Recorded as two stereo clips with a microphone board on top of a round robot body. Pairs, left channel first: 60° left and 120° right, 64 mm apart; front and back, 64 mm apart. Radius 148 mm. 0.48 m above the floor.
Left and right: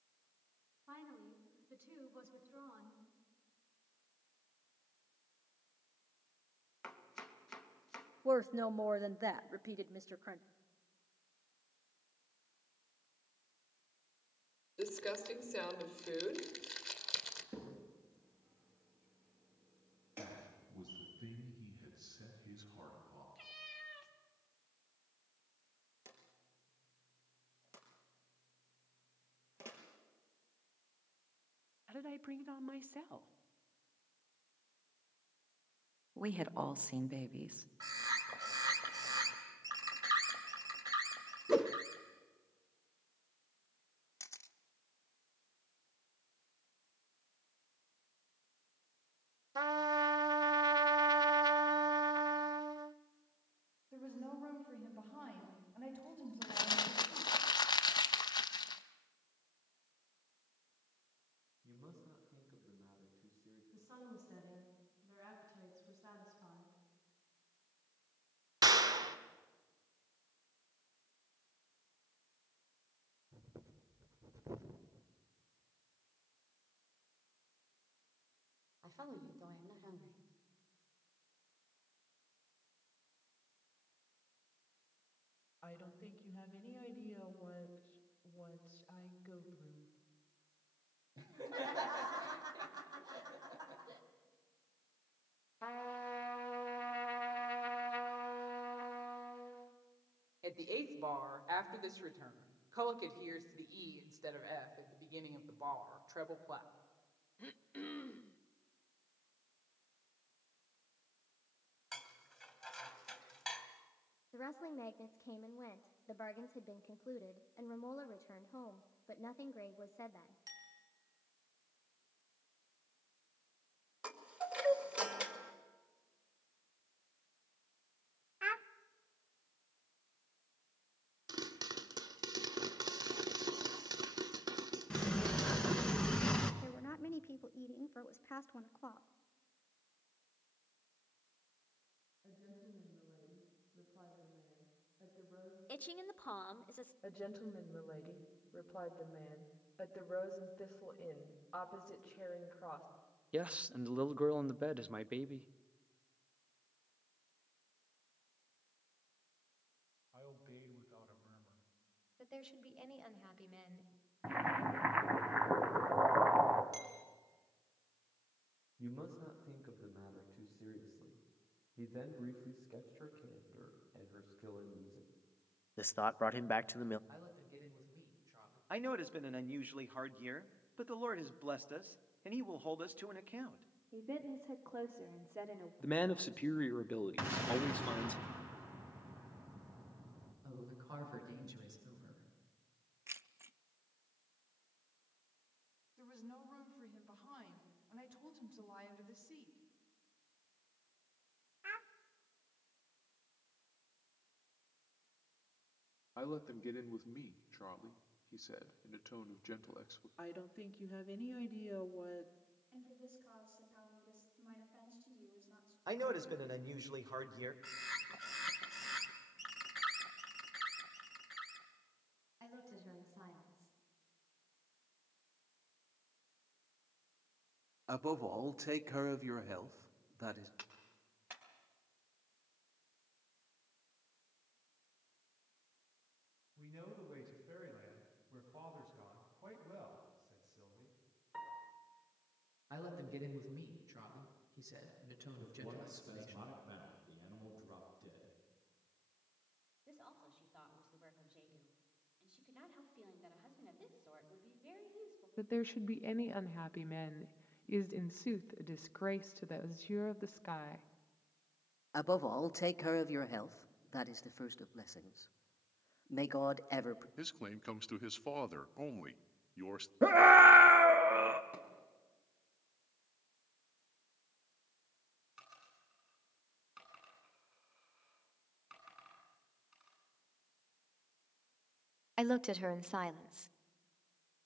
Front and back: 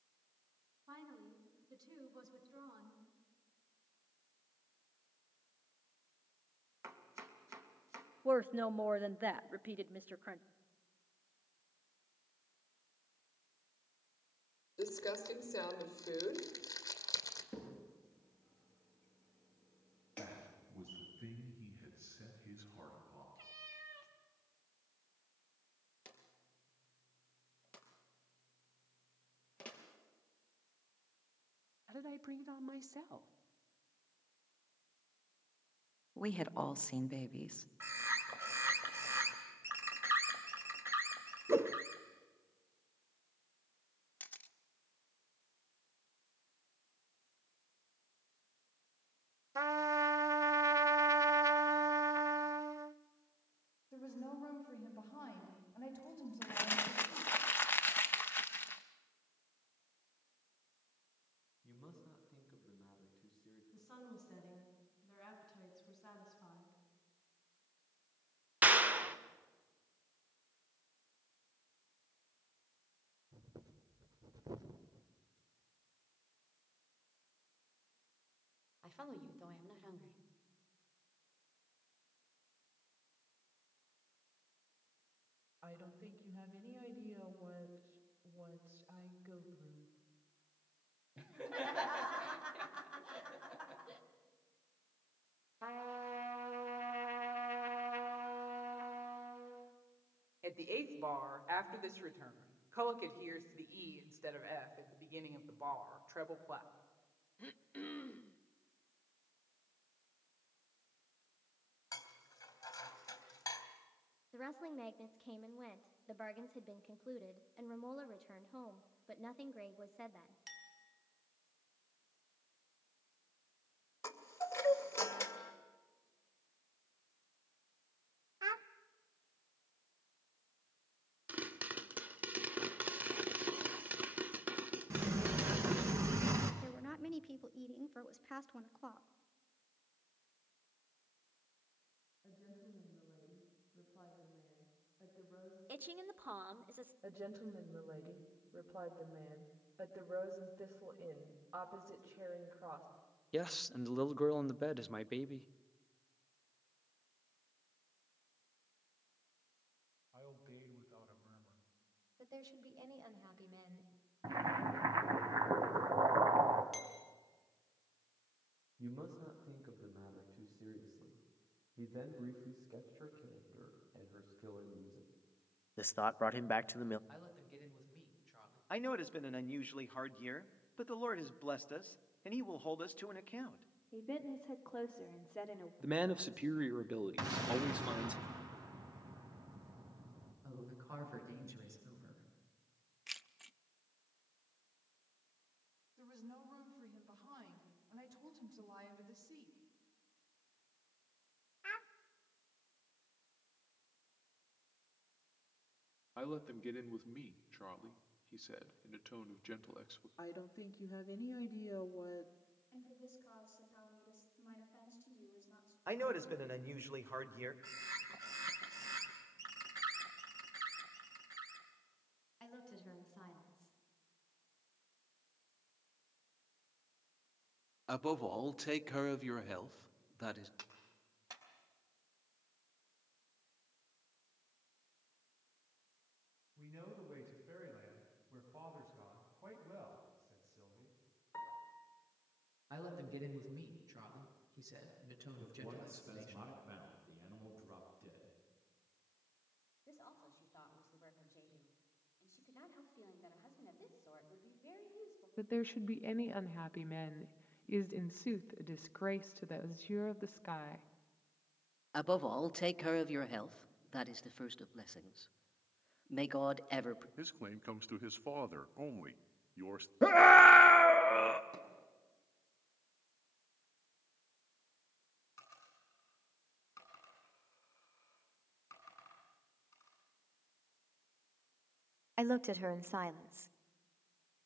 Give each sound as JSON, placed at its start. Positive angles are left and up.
{"t": 0.9, "sound": "a woman speaking", "azimuth_deg": -175, "distance_m": 6.5}
{"t": 6.8, "sound": "chopping", "azimuth_deg": 140, "distance_m": 3.0}
{"t": 8.2, "sound": "a woman speaking", "azimuth_deg": -125, "distance_m": 1.1}
{"t": 14.8, "sound": "crumpling", "azimuth_deg": -25, "distance_m": 2.5}
{"t": 17.5, "sound": "a crack", "azimuth_deg": -65, "distance_m": 9.0}
{"t": 20.2, "sound": "a man speaking", "azimuth_deg": -130, "distance_m": 9.5}
{"t": 23.4, "sound": "a cat meowing", "azimuth_deg": 150, "distance_m": 2.5}
{"t": 26.1, "sound": "a drawer", "azimuth_deg": -70, "distance_m": 4.5}
{"t": 31.9, "sound": "a woman speaking", "azimuth_deg": 180, "distance_m": 1.3}
{"t": 36.2, "sound": "a woman speaking", "azimuth_deg": -65, "distance_m": 1.2}
{"t": 37.8, "sound": "a bird", "azimuth_deg": -130, "distance_m": 4.0}
{"t": 41.5, "sound": "a whoosh", "azimuth_deg": 165, "distance_m": 1.3}
{"t": 44.2, "sound": "a camera shutter", "azimuth_deg": 55, "distance_m": 1.4}
{"t": 49.5, "sound": "a trumpet", "azimuth_deg": -140, "distance_m": 0.7}
{"t": 53.9, "sound": "a woman speaking", "azimuth_deg": -60, "distance_m": 5.5}
{"t": 56.4, "sound": "crumpling", "azimuth_deg": 65, "distance_m": 0.7}
{"t": 61.6, "sound": "a man speaking", "azimuth_deg": -80, "distance_m": 4.5}
{"t": 63.7, "sound": "a woman speaking", "azimuth_deg": -85, "distance_m": 8.0}
{"t": 68.6, "sound": "a clap", "azimuth_deg": -115, "distance_m": 1.8}
{"t": 73.3, "sound": "breathing", "azimuth_deg": -160, "distance_m": 1.5}
{"t": 78.8, "sound": "a woman speaking", "azimuth_deg": -100, "distance_m": 3.5}
{"t": 85.6, "sound": "a woman speaking", "azimuth_deg": 130, "distance_m": 4.5}
{"t": 91.2, "sound": "laughter", "azimuth_deg": -105, "distance_m": 4.5}
{"t": 95.6, "sound": "a trumpet", "azimuth_deg": 125, "distance_m": 2.0}
{"t": 100.4, "sound": "a woman speaking", "azimuth_deg": -135, "distance_m": 2.5}
{"t": 107.4, "sound": "throat clearing", "azimuth_deg": 30, "distance_m": 1.2}
{"t": 111.9, "sound": "dishes clattering", "azimuth_deg": -30, "distance_m": 3.0}
{"t": 114.3, "sound": "a woman speaking", "azimuth_deg": 90, "distance_m": 1.1}
{"t": 120.5, "sound": "a clink", "azimuth_deg": -90, "distance_m": 4.0}
{"t": 124.0, "sound": "a chime", "azimuth_deg": -45, "distance_m": 2.5}
{"t": 128.4, "sound": "a child speaking", "azimuth_deg": 170, "distance_m": 0.8}
{"t": 131.3, "sound": "a pop", "azimuth_deg": -115, "distance_m": 1.2}
{"t": 134.9, "sound": "a sliding door", "azimuth_deg": 140, "distance_m": 2.0}
{"t": 136.6, "sound": "a woman speaking", "azimuth_deg": 90, "distance_m": 1.3}
{"t": 142.2, "sound": "a woman speaking", "azimuth_deg": -80, "distance_m": 7.5}
{"t": 145.7, "sound": "a woman speaking", "azimuth_deg": 125, "distance_m": 1.5}
{"t": 147.0, "sound": "a woman speaking", "azimuth_deg": 140, "distance_m": 3.5}
{"t": 153.3, "sound": "a man speaking", "azimuth_deg": -85, "distance_m": 0.9}
{"t": 160.1, "sound": "a man speaking", "azimuth_deg": -155, "distance_m": 4.0}
{"t": 162.2, "sound": "a woman speaking", "azimuth_deg": 160, "distance_m": 3.0}
{"t": 164.2, "sound": "boiling", "azimuth_deg": 170, "distance_m": 2.5}
{"t": 166.7, "sound": "a clink", "azimuth_deg": -90, "distance_m": 6.0}
{"t": 168.8, "sound": "a man speaking", "azimuth_deg": -165, "distance_m": 3.5}
{"t": 175.8, "sound": "a man speaking", "azimuth_deg": 30, "distance_m": 0.8}
{"t": 177.1, "sound": "a woman speaking", "azimuth_deg": -85, "distance_m": 5.0}
{"t": 178.7, "sound": "a man speaking", "azimuth_deg": -60, "distance_m": 1.2}
{"t": 183.9, "sound": "a woman speaking", "azimuth_deg": -70, "distance_m": 1.8}
{"t": 185.8, "sound": "a man speaking", "azimuth_deg": 120, "distance_m": 1.1}
{"t": 187.2, "sound": "an explosion", "azimuth_deg": -175, "distance_m": 5.0}
{"t": 190.4, "sound": "a woman speaking", "azimuth_deg": -135, "distance_m": 9.5}
{"t": 193.1, "sound": "keys jangling", "azimuth_deg": -90, "distance_m": 0.8}
{"t": 196.0, "sound": "a woman speaking", "azimuth_deg": 170, "distance_m": 4.5}
{"t": 201.6, "sound": "a child speaking", "azimuth_deg": -65, "distance_m": 1.2}
{"t": 206.2, "sound": "a woman speaking", "azimuth_deg": 90, "distance_m": 1.2}
{"t": 210.2, "sound": "a woman speaking", "azimuth_deg": -20, "distance_m": 1.6}
{"t": 212.7, "sound": "a woman speaking", "azimuth_deg": -55, "distance_m": 8.5}
{"t": 215.9, "sound": "a man speaking", "azimuth_deg": -130, "distance_m": 2.5}
{"t": 217.6, "sound": "a bird", "azimuth_deg": 155, "distance_m": 3.0}
{"t": 222.4, "sound": "a woman speaking", "azimuth_deg": -80, "distance_m": 7.0}
{"t": 227.9, "sound": "a man speaking", "azimuth_deg": -90, "distance_m": 1.3}
{"t": 230.6, "sound": "a clap", "azimuth_deg": 180, "distance_m": 4.0}
{"t": 236.6, "sound": "a man speaking", "azimuth_deg": -135, "distance_m": 5.5}
{"t": 241.3, "sound": "a piano", "azimuth_deg": -50, "distance_m": 6.5}
{"t": 242.7, "sound": "a woman speaking", "azimuth_deg": -155, "distance_m": 9.5}
{"t": 245.4, "sound": "a man speaking", "azimuth_deg": -130, "distance_m": 6.5}
{"t": 249.9, "sound": "a woman speaking", "azimuth_deg": -45, "distance_m": 3.0}
{"t": 255.4, "sound": "a woman speaking", "azimuth_deg": 35, "distance_m": 1.0}
{"t": 261.9, "sound": "a man speaking", "azimuth_deg": 75, "distance_m": 1.1}
{"t": 267.2, "sound": "a man speaking", "azimuth_deg": 140, "distance_m": 0.9}
{"t": 270.0, "sound": "a scream", "azimuth_deg": -70, "distance_m": 1.4}
{"t": 271.5, "sound": "a pop", "azimuth_deg": 175, "distance_m": 5.0}
{"t": 275.4, "sound": "a dropped coin", "azimuth_deg": -45, "distance_m": 9.5}
{"t": 282.2, "sound": "a woman speaking", "azimuth_deg": 170, "distance_m": 0.9}